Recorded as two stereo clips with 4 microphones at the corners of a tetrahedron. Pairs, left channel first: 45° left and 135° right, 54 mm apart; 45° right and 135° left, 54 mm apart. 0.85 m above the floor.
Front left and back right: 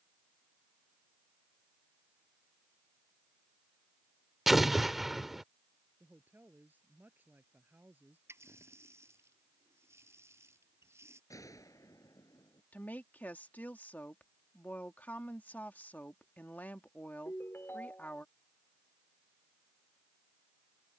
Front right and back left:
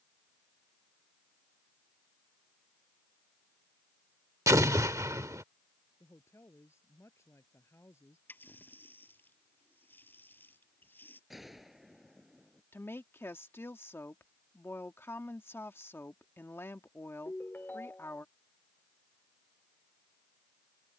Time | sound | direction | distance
4.5 | an explosion | 140° left | ?
6.0 | a woman speaking | 80° right | ?
8.3 | a running tap | 100° right | ?
11.3 | a gunshot | 50° left | ?
12.7 | a woman speaking | 10° right | ?
17.2 | a ringtone | 5° left | ?